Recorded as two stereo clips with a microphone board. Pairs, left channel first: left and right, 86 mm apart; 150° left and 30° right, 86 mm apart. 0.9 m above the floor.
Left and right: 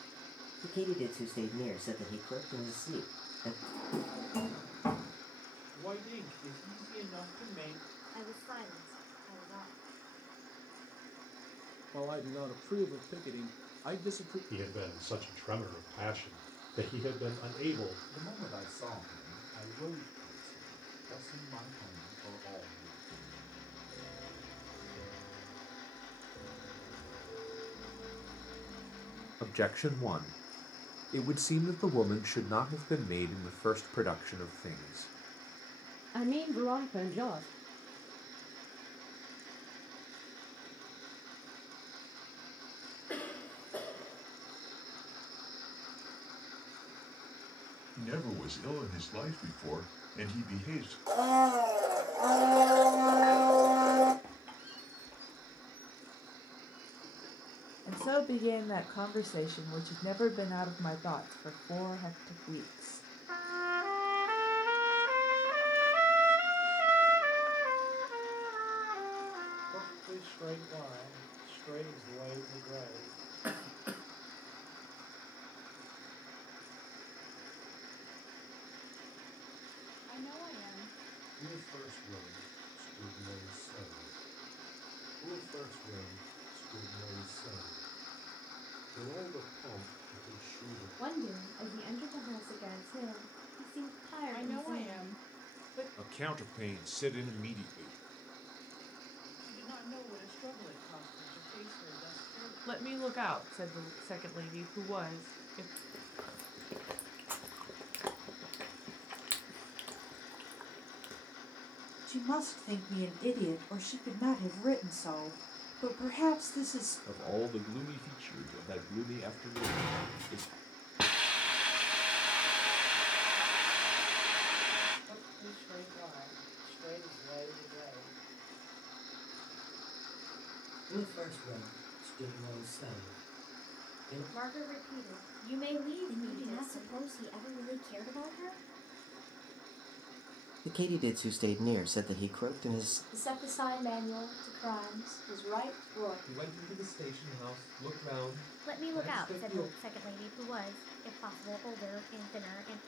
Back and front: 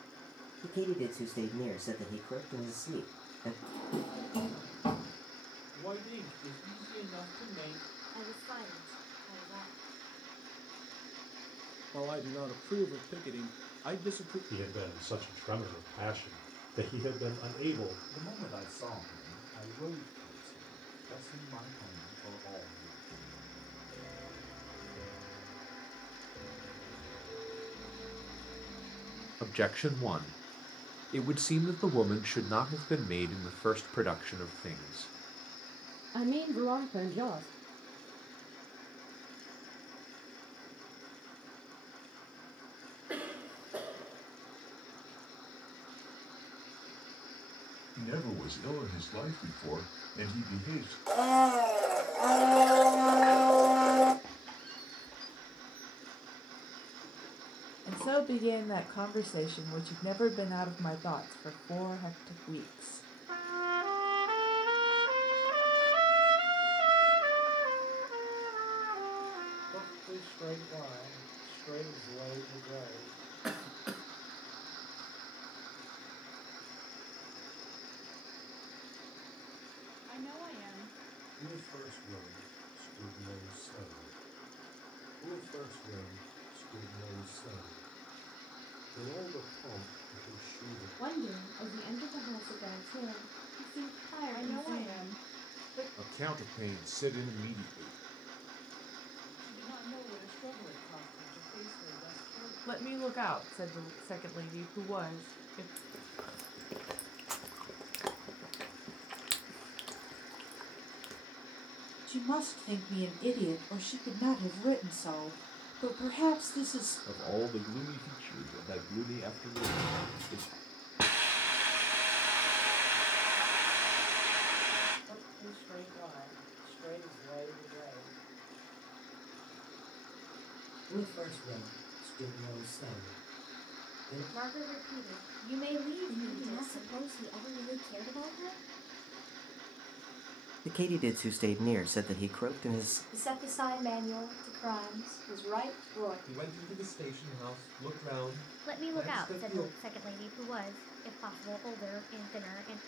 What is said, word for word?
The katydids who stayed near said that he croaked in his sleep, and... White ink is easy enough to make. I was silent. All that. While I do not approve of picketing, I disapprove... He had been such a tremor of passion that he had been unable... The moment I saw him, I rode towards him, pressing my hand for all he could. Objection one. It would seem that the woman should not have been made in the first production of things. I mean Veronica and Jaws. He never was ill in his life before, and he behaves... And so began that conversation which had never been out of my thoughts for four hectic weeks. Perfectly straight line, straight as the way to grave. I know I am. Who was first room, Scribner's son? Who was first room, Scribner's son? The old pump was shooting. Wondering, as he entered the house at God's Hill, he seemed tired. I know I am. But a counterpane set in immediately. She did not know what a struggle it cost her to face her best friend. Let me look out, said the second lady, who was, if... She must think me an idiot, or she could not have written so. But perhaps this is... Of all the gloomy features of that gloomy afternoon, is... Perfectly straight line, straight as way to grave. Who first read Scribner's son? Margaret repeated, "You may leave me." You do not suppose he ever really cared about her? The katydids who stayed near said that he croaked in his... The set-aside manual to crimes was right roy. He went into the station house, looked round... Let me look out, said the second lady, who was, if possible, older and thinner and...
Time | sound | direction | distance
0.6 | a man speaking | 150° left | 1.0 m
3.6 | a drawer | 150° left | 0.6 m
5.7 | a man speaking | 160° left | 2.0 m
8.1 | a woman speaking | 30° right | 1.3 m
11.9 | a man speaking | 85° right | 0.6 m
14.5 | a man speaking | 45° right | 1.0 m
18.1 | a man speaking | 160° right | 3 m
23.1 | a piano | 55° left | 1.4 m
29.4 | a man speaking | 80° left | 0.5 m
36.1 | a woman speaking | 25° right | 0.5 m
43.1 | a cough | 30° left | 0.7 m
48.0 | a man speaking | 175° left | 1.4 m
51.1 | a blender | 125° right | 0.7 m
54.2 | a squeak | 140° right | 1.0 m
57.9 | a woman speaking | 125° left | 0.7 m
63.3 | a trumpet | 30° right | 0.5 m
69.7 | a man speaking | 175° right | 2.5 m
73.4 | a cough | 115° right | 0.6 m
80.1 | a woman speaking | 45° left | 1.1 m
81.4 | a man speaking | 145° left | 1.9 m
85.2 | a man speaking | 160° left | 1.9 m
91.0 | a woman speaking | straight behind | 1.0 m
94.3 | a woman speaking | 150° left | 0.8 m
96.0 | a man speaking | 5° right | 0.7 m
99.4 | a woman speaking | 175° left | 3 m
102.7 | a woman speaking | 175° right | 0.7 m
105.8 | chewing | 115° right | 0.6 m
112.1 | a woman speaking | 145° left | 1.2 m
117.1 | a man speaking | 175° left | 0.7 m
119.5 | a gunshot | 165° left | 3 m
121.0 | a hiss | 35° right | 0.8 m
125.1 | a man speaking | 155° right | 2 m
130.9 | a man speaking | 175° right | 2 m
134.3 | a woman speaking | 20° left | 1.5 m
136.1 | a woman speaking | 170° left | 1.8 m
140.7 | a man speaking | 100° right | 0.6 m
143.1 | a woman speaking | 40° left | 1.7 m
146.3 | a man speaking | 80° right | 1.1 m
148.7 | a woman speaking | 105° left | 0.6 m